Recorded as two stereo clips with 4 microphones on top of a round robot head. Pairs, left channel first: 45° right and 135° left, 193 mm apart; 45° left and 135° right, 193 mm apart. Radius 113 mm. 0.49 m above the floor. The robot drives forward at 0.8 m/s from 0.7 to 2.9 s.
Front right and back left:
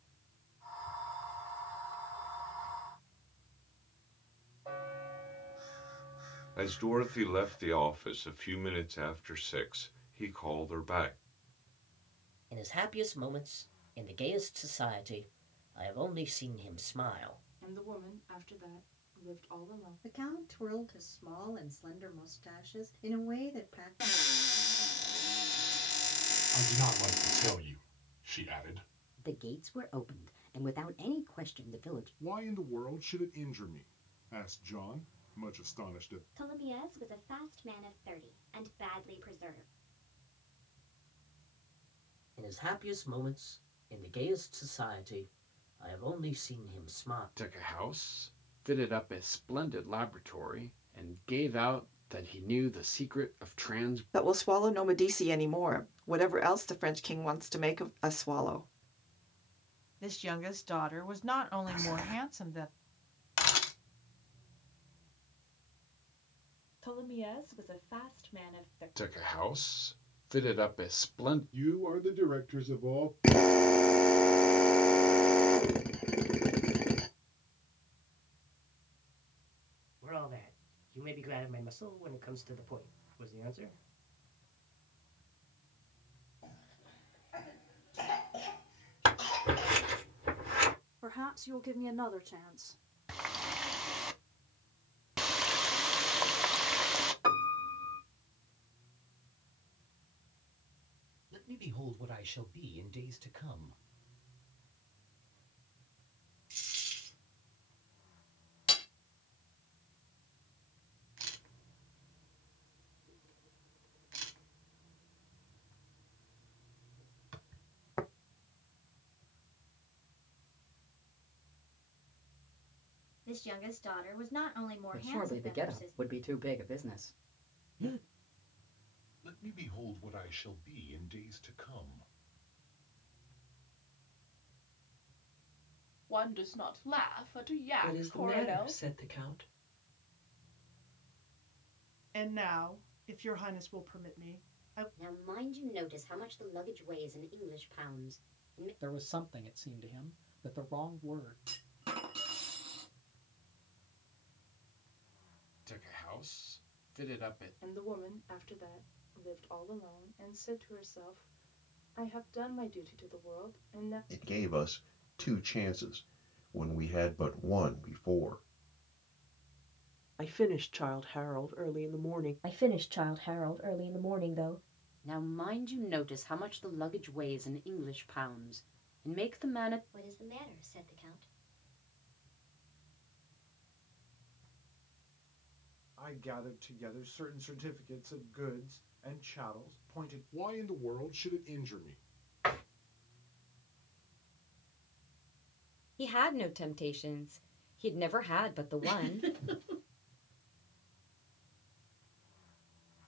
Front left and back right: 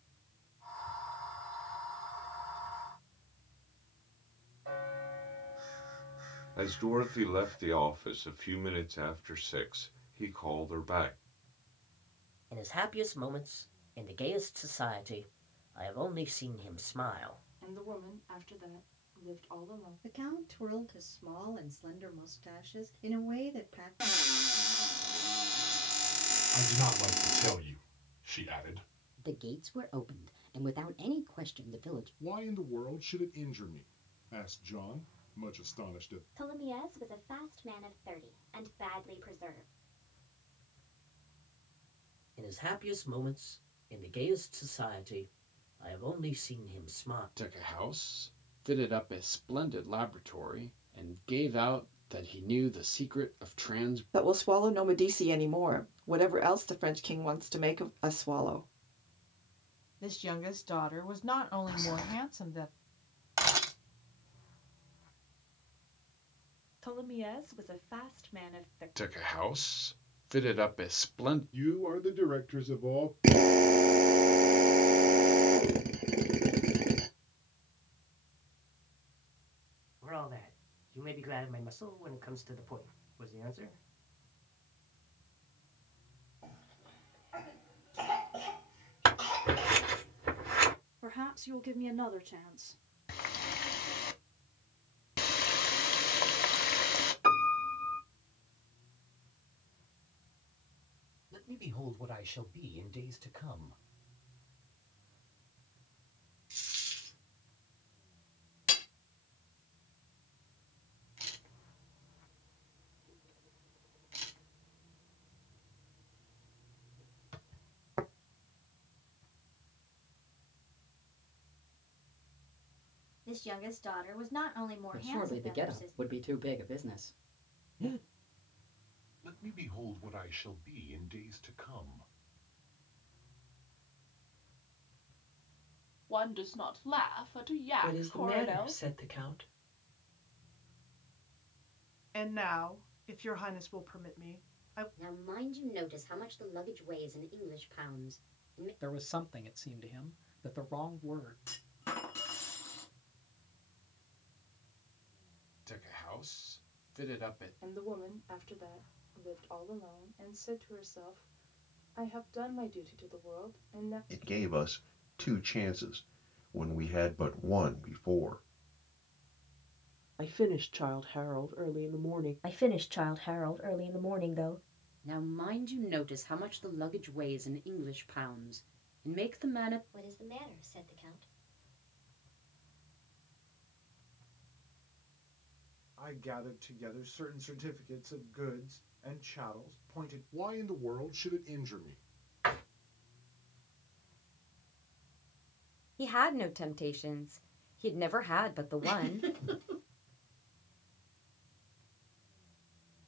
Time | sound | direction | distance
4.7 | a bell | 155° right | 1.7 m
6.6 | a man speaking | 130° right | 0.9 m
12.5 | a man speaking | 150° left | 0.8 m
17.6 | a woman speaking | 165° left | 2 m
20.0 | a woman speaking | 110° right | 1.4 m
24.0 | a cupboard door | 50° right | 1.3 m
26.5 | a man speaking | straight behind | 2 m
29.2 | a man speaking | 110° right | 0.7 m
32.2 | a man speaking | 25° left | 0.9 m
36.4 | a woman speaking | 155° left | 2 m
42.4 | a man speaking | 160° right | 2.0 m
47.4 | a man speaking | 155° right | 0.7 m
54.1 | a woman speaking | 130° right | 0.7 m
60.0 | a woman speaking | 45° left | 0.7 m
61.7 | whispering | 75° left | 0.7 m
63.4 | a camera shutter | 60° right | 0.6 m
66.8 | a woman speaking | 50° right | 1.3 m
69.0 | a man speaking | 50° right | 0.8 m
71.5 | a man speaking | 140° left | 1.5 m
73.2 | a drill | 125° right | 0.6 m
80.0 | a man speaking | 155° left | 1.3 m
86.4 | a cough | 55° right | 1.5 m
89.0 | scissors | 170° right | 2.5 m
91.0 | a woman speaking | 160° right | 0.8 m
93.1 | a running tap | 50° left | 0.5 m
97.2 | a piano | 160° right | 1.8 m
101.3 | a man speaking | 155° left | 2.5 m
106.5 | a dropped coin | 170° right | 1.5 m
108.7 | hammering | 10° left | 0.7 m
111.2 | a camera shutter | 160° left | 1.2 m
118.0 | tapping | 95° right | 0.6 m
123.3 | a woman speaking | 25° right | 1.5 m
124.9 | a man speaking | 155° right | 1.2 m
127.8 | breathing | 160° left | 1.5 m
129.2 | a man speaking | 60° right | 1.6 m
136.1 | a woman speaking | 15° right | 1.1 m
137.8 | a woman speaking | 45° right | 1.5 m
142.1 | a woman speaking | 125° left | 0.8 m
145.0 | a woman speaking | 170° right | 1.7 m
148.8 | a man speaking | 130° left | 0.8 m
151.5 | a clunk | 110° left | 0.9 m
155.7 | a man speaking | 25° right | 1.5 m
157.6 | a woman speaking | 75° right | 2.0 m
164.1 | a man speaking | 25° right | 0.9 m
170.2 | a woman speaking | 135° right | 0.7 m
172.4 | a woman speaking | 140° left | 0.9 m
175.0 | a woman speaking | 125° right | 0.9 m
179.9 | a woman speaking | straight behind | 2 m
186.0 | a man speaking | 175° right | 1.0 m
190.3 | a man speaking | 75° right | 1.1 m
192.4 | a door slam | 135° right | 1.7 m
196.0 | a woman speaking | 25° right | 0.8 m
198.8 | a giggle | 160° right | 2.5 m